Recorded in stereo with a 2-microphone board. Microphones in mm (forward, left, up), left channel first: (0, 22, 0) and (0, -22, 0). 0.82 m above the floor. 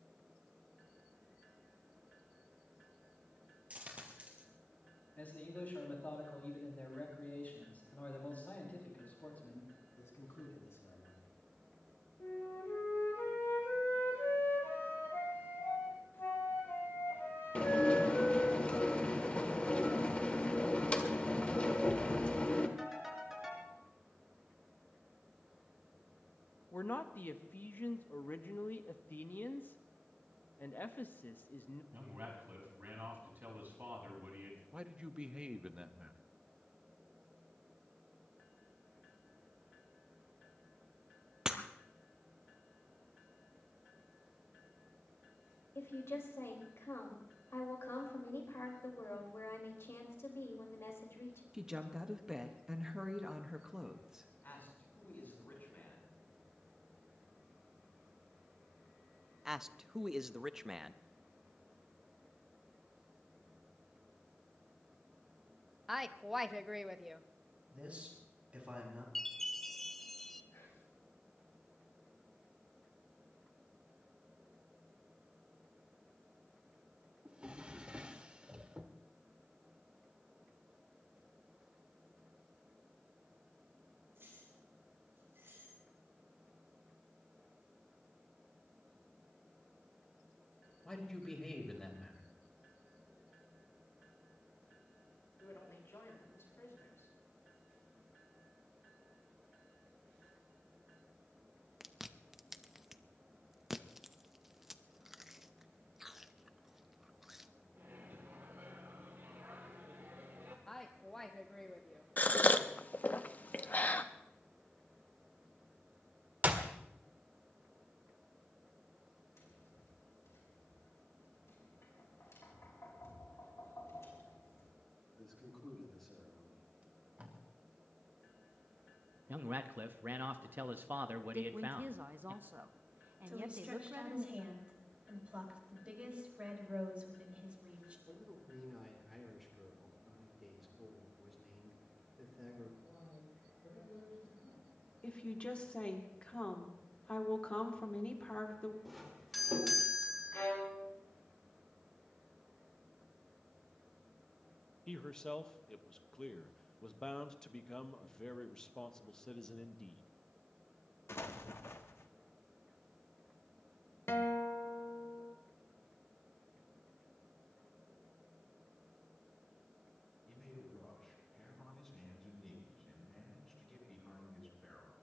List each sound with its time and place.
3.7 s a dropped coin: 30° right (ahead or behind), 3 m
5.2 s a man speaking: 40° left (ahead or behind), 5.5 m
9.9 s a man speaking: 85° left, 6 m
12.2 s a flute: 70° left (ahead or behind), 7.5 m
17.6 s dishes clattering: 25° left (ahead or behind), 1.7 m
22.8 s a ringtone: 5° right (ahead or behind), 6 m
26.7 s a man speaking: 45° left (ahead or behind), 1.1 m
31.9 s a man speaking: 50° right (ahead or behind), 5 m
34.7 s a man speaking: 20° right (ahead or behind), 1.0 m
41.5 s breaking glass: 15° right (ahead or behind), 1.4 m
45.8 s a woman speaking: 75° left (ahead or behind), 4 m
51.5 s a woman speaking: 15° right (ahead or behind), 1.2 m
54.4 s a man speaking: 45° left (ahead or behind), 7 m
59.5 s a man speaking: 10° right (ahead or behind), 0.6 m
65.9 s a woman speaking: 5° right (ahead or behind), 0.9 m
67.7 s a man speaking: 30° right (ahead or behind), 5.5 m
69.2 s a chime: 5° left (ahead or behind), 1.0 m
70.5 s whispering: 70° left (ahead or behind), 9.5 m
77.2 s a drawer: 20° right (ahead or behind), 1.2 m
84.2 s keys jangling: 60° right (ahead or behind), 8.5 m
90.8 s a man speaking: 10° left (ahead or behind), 3.5 m
95.4 s a woman speaking: 85° left, 6.5 m
101.8 s chewing: 5° right (ahead or behind), 0.7 m
107.8 s a microwave: 55° right (ahead or behind), 2.5 m
110.7 s a woman speaking: 10° left (ahead or behind), 1.0 m
112.2 s a gasp: 40° left (ahead or behind), 0.8 m
116.4 s a clap: 40° right (ahead or behind), 1.7 m
119.4 s tapping: 85° left, 5 m
125.2 s a man speaking: 10° left (ahead or behind), 9 m
126.8 s tape being pulled: 35° right (ahead or behind), 3 m
129.3 s a man speaking: 50° right (ahead or behind), 1.0 m
131.3 s a woman speaking: 50° right (ahead or behind), 0.9 m
133.3 s a woman speaking: 30° right (ahead or behind), 4.5 m
138.1 s a man speaking: 5° right (ahead or behind), 3 m
142.8 s a man speaking: 30° left (ahead or behind), 9.5 m
145.0 s a woman speaking: 30° left (ahead or behind), 2.5 m
148.8 s a doorbell: centre (ahead or behind), 3.5 m
150.3 s a violin: 65° left (ahead or behind), 4.5 m
154.9 s a man speaking: 15° left (ahead or behind), 1.1 m
161.1 s an explosion: 70° left (ahead or behind), 1.1 m
164.1 s a guitar: 65° left (ahead or behind), 1.3 m
170.3 s a man speaking: 5° left (ahead or behind), 8.5 m